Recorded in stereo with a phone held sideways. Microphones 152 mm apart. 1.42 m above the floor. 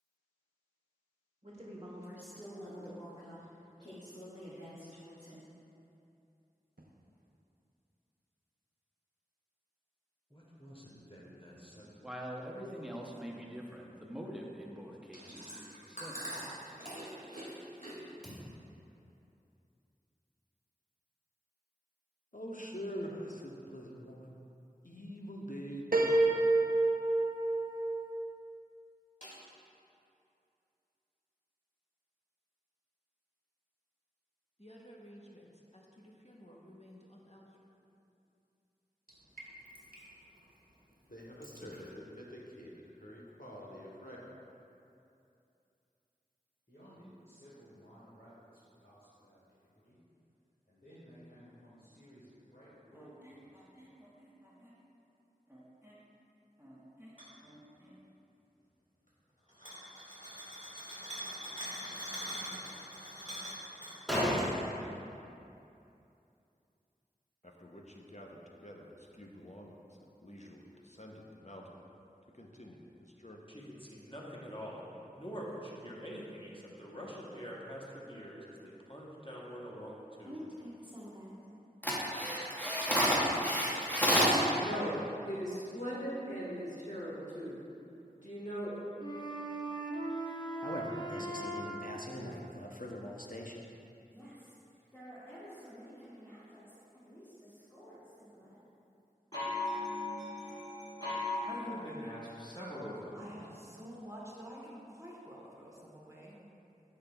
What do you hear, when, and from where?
1.4 s a woman speaking: 50° right (ahead or behind), 1.4 m; by 5.5 s 80° left, 4 m
6.8 s an explosion: 75° right (ahead or behind), 0.6 m
10.3 s a man speaking: 40° left (ahead or behind), 1.1 m
12.0 s a man speaking: 5° right (ahead or behind), 0.7 m
15.1 s chewing: 60° left (ahead or behind), 2 m
18.2 s a thud: 5° right (ahead or behind), 2 m
22.3 s a man speaking: 60° left (ahead or behind), 0.7 m
25.9 s a piano: 65° right (ahead or behind), 0.6 m
29.2 s a snare drum: 55° left (ahead or behind), 1.7 m
34.6 s a woman speaking: 45° left (ahead or behind), 0.8 m
39.1 s dripping: 70° right (ahead or behind), 1.2 m
41.1 s a man speaking: 65° left (ahead or behind), 1.0 m
46.7 s a man speaking: 75° left (ahead or behind), 1.3 m
52.9 s a squeak: 15° right (ahead or behind), 1.0 m
57.2 s a rattle: 55° left (ahead or behind), 1.9 m
64.1 s a door slam: centre (ahead or behind), 2.5 m
67.4 s a man speaking: 50° left (ahead or behind), 0.6 m
73.5 s a man speaking: 35° left (ahead or behind), 1.0 m
80.2 s a woman speaking: 30° right (ahead or behind), 1.2 m
81.8 s a drill: 10° left (ahead or behind), 1.2 m
84.6 s a woman speaking: 55° left (ahead or behind), 1.8 m
89.0 s a flute: 30° left (ahead or behind), 0.6 m
90.6 s a man speaking: 60° left (ahead or behind), 0.7 m
94.1 s a woman speaking: 20° left (ahead or behind), 1.8 m
99.3 s a chime: 35° left (ahead or behind), 2.5 m
101.5 s a man speaking: 30° left (ahead or behind), 1.3 m
103.2 s a woman speaking: 20° right (ahead or behind), 1.1 m